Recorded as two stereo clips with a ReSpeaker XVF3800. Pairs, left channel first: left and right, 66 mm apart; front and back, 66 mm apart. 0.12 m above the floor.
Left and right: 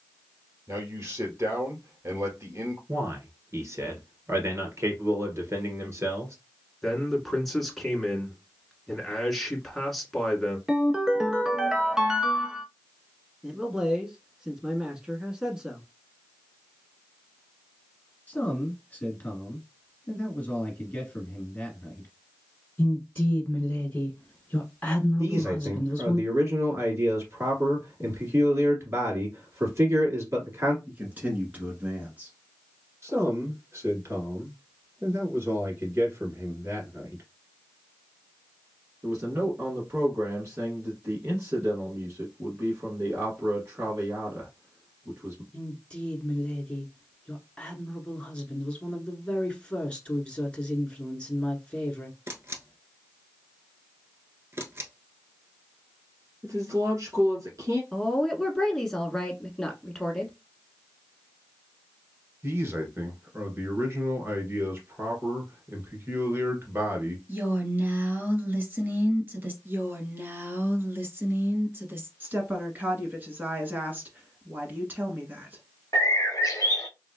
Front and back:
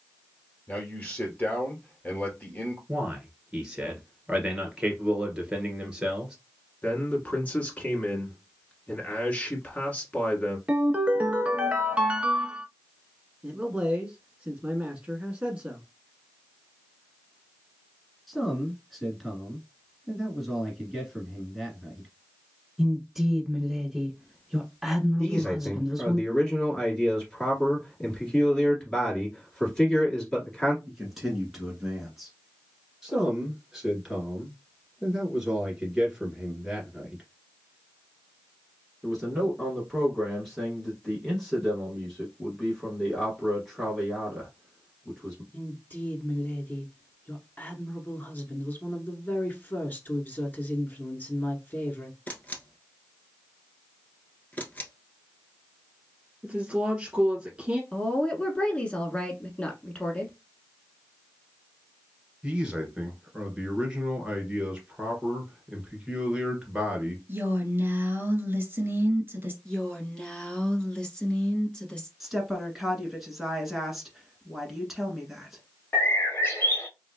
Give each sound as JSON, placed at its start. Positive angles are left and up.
{"t": 0.7, "sound": "a man speaking", "azimuth_deg": -60, "distance_m": 2.0}
{"t": 2.9, "sound": "a man speaking", "azimuth_deg": -105, "distance_m": 1.6}
{"t": 6.8, "sound": "a man speaking", "azimuth_deg": 5, "distance_m": 1.3}
{"t": 10.7, "sound": "a ringtone", "azimuth_deg": -150, "distance_m": 0.7}
{"t": 13.4, "sound": "a man speaking", "azimuth_deg": -145, "distance_m": 1.1}
{"t": 18.3, "sound": "a man speaking", "azimuth_deg": 85, "distance_m": 1.7}
{"t": 22.8, "sound": "a woman speaking", "azimuth_deg": 90, "distance_m": 1.1}
{"t": 25.2, "sound": "a man speaking", "azimuth_deg": -75, "distance_m": 2.5}
{"t": 30.9, "sound": "a man speaking", "azimuth_deg": -100, "distance_m": 1.2}
{"t": 33.0, "sound": "a man speaking", "azimuth_deg": -95, "distance_m": 2.0}
{"t": 39.0, "sound": "a man speaking", "azimuth_deg": -85, "distance_m": 1.8}
{"t": 45.5, "sound": "a woman speaking", "azimuth_deg": 30, "distance_m": 1.3}
{"t": 52.3, "sound": "a camera shutter", "azimuth_deg": -55, "distance_m": 0.8}
{"t": 56.4, "sound": "a woman speaking", "azimuth_deg": -105, "distance_m": 2.5}
{"t": 57.9, "sound": "a woman speaking", "azimuth_deg": 20, "distance_m": 1.2}
{"t": 62.4, "sound": "a man speaking", "azimuth_deg": -105, "distance_m": 1.7}
{"t": 67.3, "sound": "a woman speaking", "azimuth_deg": -135, "distance_m": 1.5}
{"t": 69.7, "sound": "a woman speaking", "azimuth_deg": -70, "distance_m": 1.4}
{"t": 72.2, "sound": "a woman speaking", "azimuth_deg": -95, "distance_m": 1.3}
{"t": 75.9, "sound": "a bird", "azimuth_deg": 55, "distance_m": 1.1}